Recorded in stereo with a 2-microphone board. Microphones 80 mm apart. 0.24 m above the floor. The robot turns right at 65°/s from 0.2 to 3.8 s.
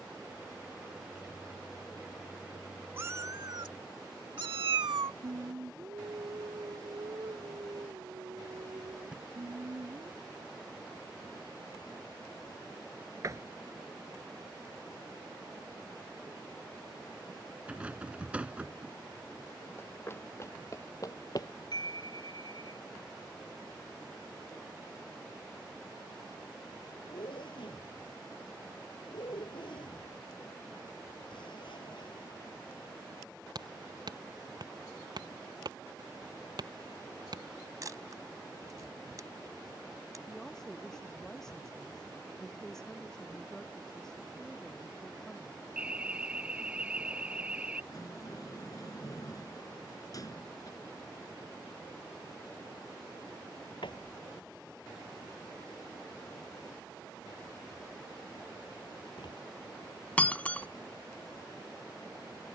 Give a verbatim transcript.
He also issued licenses in case Hamilton and Douglas was further forthcoming.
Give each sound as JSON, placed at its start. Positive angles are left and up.
{"t": 3.0, "sound": "a cat meowing", "azimuth_deg": -150}
{"t": 5.2, "sound": "singing", "side_deg": -65}
{"t": 9.1, "sound": "a thud", "side_deg": -10}
{"t": 13.2, "sound": "a door slam", "side_deg": -40}
{"t": 17.7, "sound": "a rattle", "side_deg": -15}
{"t": 19.8, "sound": "running footsteps", "side_deg": 30}
{"t": 21.7, "sound": "a chime", "side_deg": 55}
{"t": 27.1, "sound": "a zipper", "side_deg": 75}
{"t": 33.5, "sound": "hammering", "side_deg": -60}
{"t": 37.8, "sound": "a camera shutter", "side_deg": -45}
{"t": 40.3, "sound": "a woman speaking", "side_deg": 5}
{"t": 45.8, "sound": "an alarm", "side_deg": -15}
{"t": 47.9, "sound": "a sliding door", "side_deg": 45}
{"t": 53.8, "sound": "a door slam", "side_deg": 75}
{"t": 60.2, "sound": "breaking glass", "side_deg": 20}